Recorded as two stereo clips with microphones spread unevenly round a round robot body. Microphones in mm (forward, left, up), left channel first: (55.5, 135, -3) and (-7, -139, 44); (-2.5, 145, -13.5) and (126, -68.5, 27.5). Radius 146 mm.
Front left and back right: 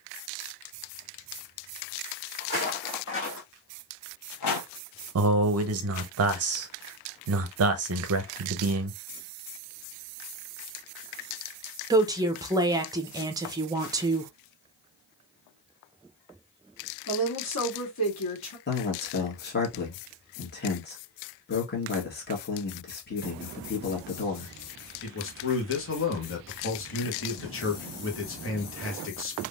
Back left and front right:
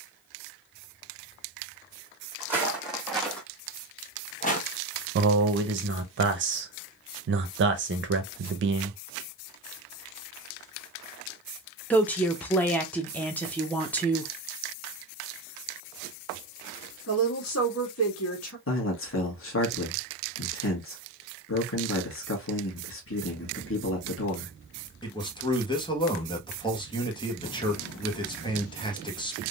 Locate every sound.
2.4 s footsteps: 20° left, 2 m; by 4.7 s 75° left, 1.2 m
5.2 s a man speaking: 90° right, 0.7 m
11.9 s a woman speaking: 175° left, 0.6 m
17.1 s a woman speaking: 105° left, 1.9 m
18.7 s a man speaking: 120° left, 1.3 m
25.0 s a man speaking: 60° left, 1.3 m